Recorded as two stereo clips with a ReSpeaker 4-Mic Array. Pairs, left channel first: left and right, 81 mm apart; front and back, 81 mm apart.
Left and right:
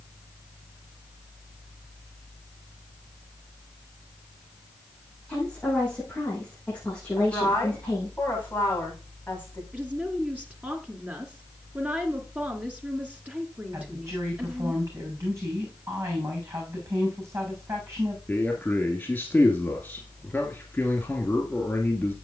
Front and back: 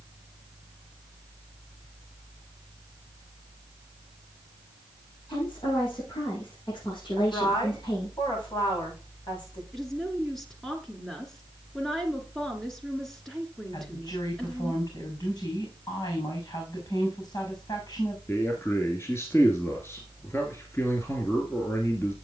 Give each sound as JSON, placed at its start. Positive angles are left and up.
{"t": 5.3, "sound": "a woman speaking", "azimuth_deg": 15, "distance_m": 5.5}
{"t": 7.2, "sound": "a woman speaking", "azimuth_deg": 20, "distance_m": 8.0}
{"t": 9.7, "sound": "a woman speaking", "azimuth_deg": -70, "distance_m": 1.6}
{"t": 13.7, "sound": "a woman speaking", "azimuth_deg": -35, "distance_m": 6.5}
{"t": 18.3, "sound": "a man speaking", "azimuth_deg": 35, "distance_m": 1.7}